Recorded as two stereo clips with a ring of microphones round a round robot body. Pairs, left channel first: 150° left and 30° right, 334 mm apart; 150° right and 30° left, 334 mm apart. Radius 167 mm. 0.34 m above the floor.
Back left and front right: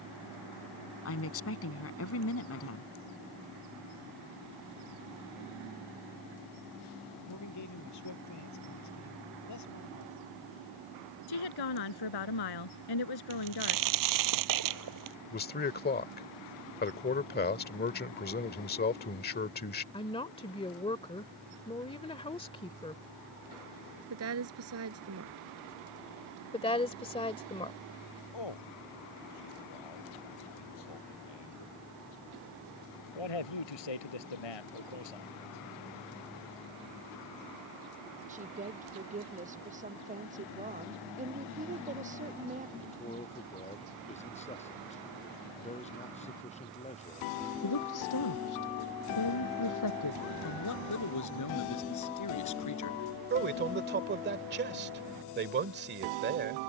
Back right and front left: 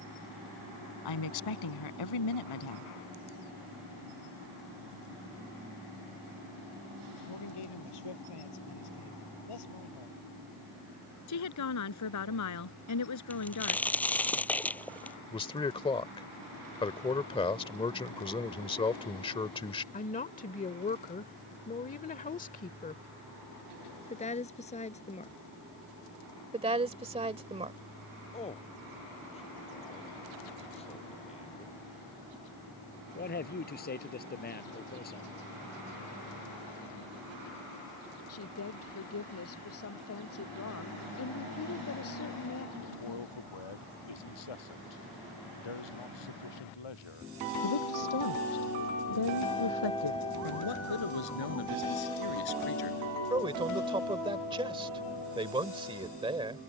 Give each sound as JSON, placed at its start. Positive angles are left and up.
{"t": 1.1, "sound": "a woman speaking", "azimuth_deg": -160}
{"t": 7.3, "sound": "a man speaking", "azimuth_deg": -170}
{"t": 11.3, "sound": "a woman speaking", "azimuth_deg": 170}
{"t": 13.3, "sound": "a crack", "azimuth_deg": -65}
{"t": 15.3, "sound": "a man speaking", "azimuth_deg": 155}
{"t": 19.9, "sound": "a woman speaking", "azimuth_deg": -165}
{"t": 24.1, "sound": "a woman speaking", "azimuth_deg": -80}
{"t": 26.5, "sound": "a woman speaking", "azimuth_deg": 90}
{"t": 28.3, "sound": "a man speaking", "azimuth_deg": 135}
{"t": 33.1, "sound": "a man speaking", "azimuth_deg": 145}
{"t": 38.3, "sound": "a woman speaking", "azimuth_deg": -100}
{"t": 42.8, "sound": "a man speaking", "azimuth_deg": -140}
{"t": 47.6, "sound": "a woman speaking", "azimuth_deg": -170}
{"t": 50.4, "sound": "a man speaking", "azimuth_deg": -170}
{"t": 53.3, "sound": "a man speaking", "azimuth_deg": -30}